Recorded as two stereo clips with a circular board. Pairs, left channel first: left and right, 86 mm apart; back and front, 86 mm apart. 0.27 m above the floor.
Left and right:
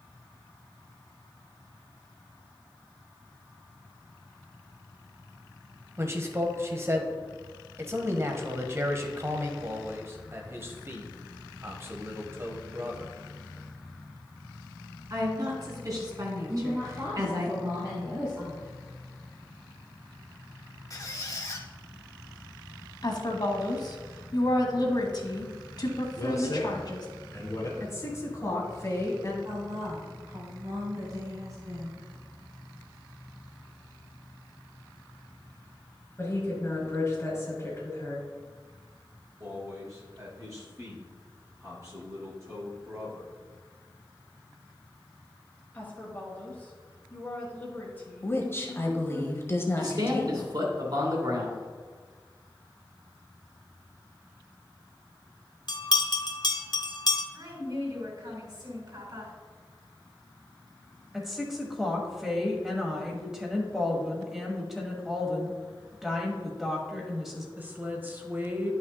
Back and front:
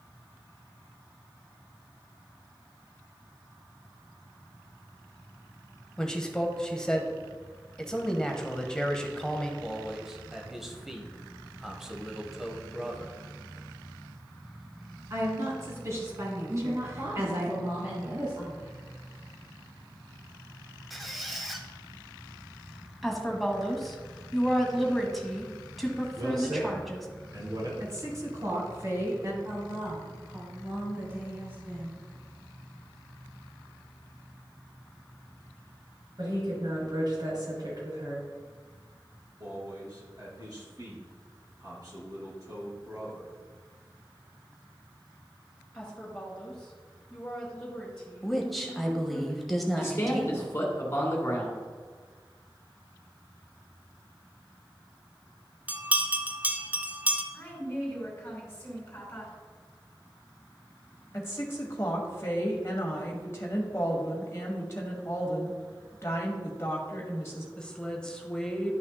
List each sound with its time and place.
6.0 s a man speaking: 105° right, 1.1 m
9.6 s a man speaking: 85° right, 1.1 m
15.1 s a woman speaking: 50° right, 3 m
16.5 s a woman speaking: 30° right, 2.5 m
20.9 s a squeak: 90° left, 1.1 m
23.0 s a woman speaking: 90° left, 1.5 m
26.1 s a man speaking: 40° left, 3 m
27.8 s a woman speaking: 40° left, 2.5 m
29.4 s a woman speaking: 60° right, 2.5 m
36.2 s a woman speaking: 30° left, 3.5 m
39.4 s a man speaking: 40° right, 3.5 m
45.7 s a woman speaking: 120° left, 1.4 m
48.2 s a woman speaking: 95° left, 1.3 m
49.8 s a man speaking: 125° right, 2.5 m
55.7 s a bell: 70° left, 0.7 m
57.3 s a woman speaking: 115° right, 3 m
61.1 s a woman speaking: 170° right, 1.2 m
67.6 s a woman speaking: 115° right, 1.1 m